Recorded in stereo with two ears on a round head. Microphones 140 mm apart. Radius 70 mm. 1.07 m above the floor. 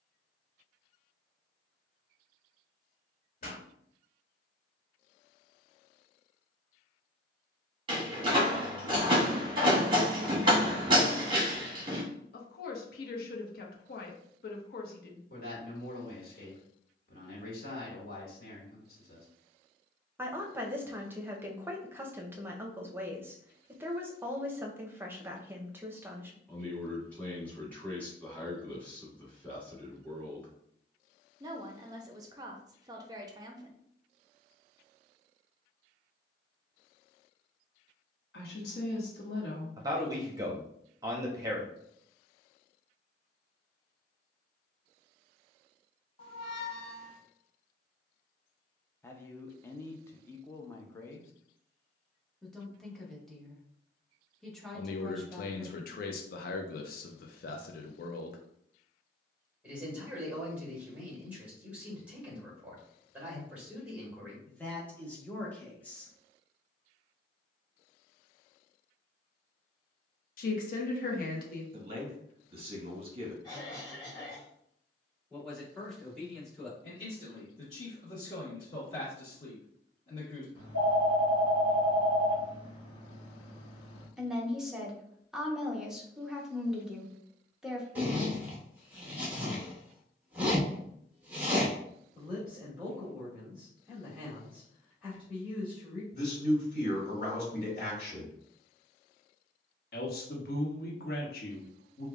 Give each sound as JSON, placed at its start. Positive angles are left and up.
{"t": 3.4, "sound": "a pop", "side_deg": 55, "distance_m": 1.7}
{"t": 7.9, "sound": "a door slam", "side_deg": -30, "distance_m": 1.4}
{"t": 12.3, "sound": "a woman speaking", "side_deg": 65, "distance_m": 0.8}
{"t": 15.3, "sound": "a man speaking", "side_deg": 60, "distance_m": 1.8}
{"t": 20.2, "sound": "a woman speaking", "side_deg": -15, "distance_m": 0.6}
{"t": 26.5, "sound": "a man speaking", "side_deg": 10, "distance_m": 1.7}
{"t": 31.4, "sound": "a woman speaking", "side_deg": -25, "distance_m": 0.6}
{"t": 38.3, "sound": "a woman speaking", "side_deg": 70, "distance_m": 1.0}
{"t": 39.8, "sound": "a man speaking", "side_deg": -20, "distance_m": 0.7}
{"t": 46.2, "sound": "a squeak", "side_deg": 30, "distance_m": 0.9}
{"t": 49.0, "sound": "a man speaking", "side_deg": 15, "distance_m": 0.5}
{"t": 52.4, "sound": "a woman speaking", "side_deg": 5, "distance_m": 0.9}
{"t": 54.7, "sound": "a man speaking", "side_deg": 60, "distance_m": 0.5}
{"t": 59.6, "sound": "a man speaking", "side_deg": -10, "distance_m": 1.6}
{"t": 64.5, "sound": "a man speaking", "side_deg": 10, "distance_m": 1.0}
{"t": 70.4, "sound": "a woman speaking", "side_deg": 60, "distance_m": 0.8}
{"t": 71.7, "sound": "a man speaking", "side_deg": -35, "distance_m": 1.3}
{"t": 73.4, "sound": "a cough", "side_deg": 25, "distance_m": 1.7}
{"t": 75.3, "sound": "a man speaking", "side_deg": 5, "distance_m": 1.9}
{"t": 76.8, "sound": "a man speaking", "side_deg": 35, "distance_m": 1.1}
{"t": 80.5, "sound": "a phone ringing", "side_deg": 40, "distance_m": 1.2}
{"t": 84.2, "sound": "a woman speaking", "side_deg": -5, "distance_m": 0.8}
{"t": 88.0, "sound": "a zipper", "side_deg": -10, "distance_m": 0.9}
{"t": 92.2, "sound": "a man speaking", "side_deg": -5, "distance_m": 1.7}
{"t": 96.1, "sound": "a man speaking", "side_deg": 60, "distance_m": 1.7}
{"t": 99.9, "sound": "a man speaking", "side_deg": 65, "distance_m": 1.1}